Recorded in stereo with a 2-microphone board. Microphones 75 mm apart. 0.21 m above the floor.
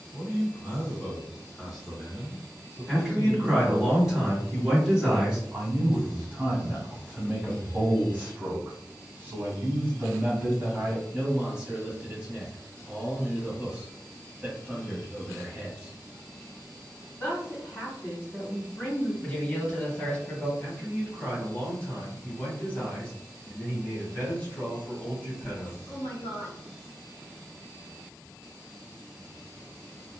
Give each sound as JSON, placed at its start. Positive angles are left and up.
{"t": 0.1, "sound": "a man speaking", "side_deg": 25, "distance_m": 1.5}
{"t": 2.9, "sound": "a man speaking", "side_deg": -10, "distance_m": 1.8}
{"t": 5.5, "sound": "a man speaking", "side_deg": -25, "distance_m": 1.4}
{"t": 11.1, "sound": "a man speaking", "side_deg": -15, "distance_m": 1.2}
{"t": 17.2, "sound": "a woman speaking", "side_deg": 25, "distance_m": 1.7}
{"t": 19.2, "sound": "a man speaking", "side_deg": 15, "distance_m": 1.4}
{"t": 20.6, "sound": "a man speaking", "side_deg": 20, "distance_m": 1.3}
{"t": 25.9, "sound": "a woman speaking", "side_deg": 30, "distance_m": 1.8}